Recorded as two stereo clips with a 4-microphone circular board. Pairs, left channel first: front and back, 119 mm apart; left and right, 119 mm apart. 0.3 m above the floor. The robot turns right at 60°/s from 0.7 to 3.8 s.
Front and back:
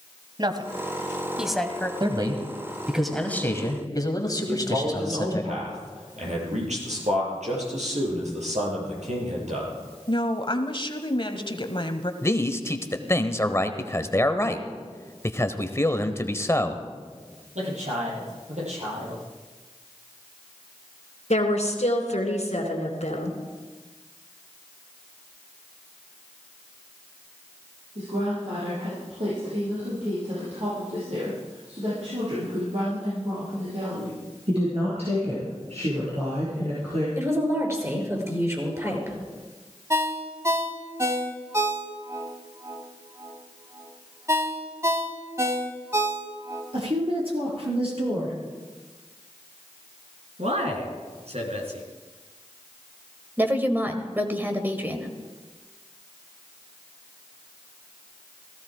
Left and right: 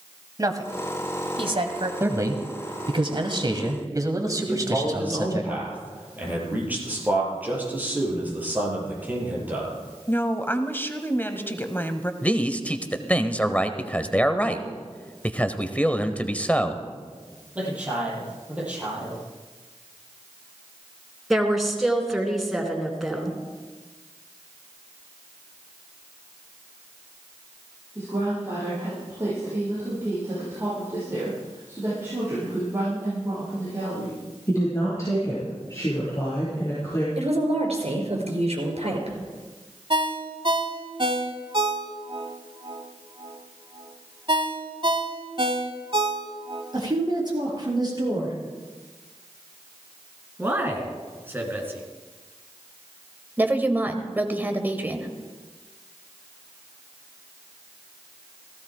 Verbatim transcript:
Nothing, he said curtly. Thirdly, because Anastasia is a little superstitious on the subject. And had reached the spot just as soon as the son of the king had done. No, I must surely manage to get my umbrella. These teach that things are right because they are right, because we feel them to be so. Like a child, like a child. There were still thirty-seven of them. His grandfather had placed a little gate at the top of the stairs so that children could run and walk in the gallery. He did not take it, she replied in a clear... It was a large safe of the usual type. A few minutes' walk from this door. Why? Said Betsy. Never you mind, wrote the hand of Adrian.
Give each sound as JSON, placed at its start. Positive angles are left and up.
{"t": 0.4, "sound": "a woman speaking", "azimuth_deg": -140, "distance_m": 1.5}
{"t": 2.0, "sound": "a man speaking", "azimuth_deg": -150, "distance_m": 1.9}
{"t": 4.5, "sound": "a man speaking", "azimuth_deg": -165, "distance_m": 7.0}
{"t": 10.1, "sound": "a woman speaking", "azimuth_deg": 25, "distance_m": 1.3}
{"t": 12.2, "sound": "a man speaking", "azimuth_deg": 30, "distance_m": 1.0}
{"t": 17.6, "sound": "a man speaking", "azimuth_deg": -170, "distance_m": 9.0}
{"t": 21.3, "sound": "a woman speaking", "azimuth_deg": 0, "distance_m": 3.0}
{"t": 27.9, "sound": "a woman speaking", "azimuth_deg": -160, "distance_m": 9.0}
{"t": 34.5, "sound": "a woman speaking", "azimuth_deg": 155, "distance_m": 5.5}
{"t": 37.2, "sound": "a woman speaking", "azimuth_deg": -115, "distance_m": 5.0}
{"t": 39.9, "sound": "a ringtone", "azimuth_deg": -120, "distance_m": 1.6}
{"t": 46.7, "sound": "a woman speaking", "azimuth_deg": -145, "distance_m": 6.5}
{"t": 50.4, "sound": "a man speaking", "azimuth_deg": -160, "distance_m": 3.5}
{"t": 53.4, "sound": "a woman speaking", "azimuth_deg": -135, "distance_m": 1.5}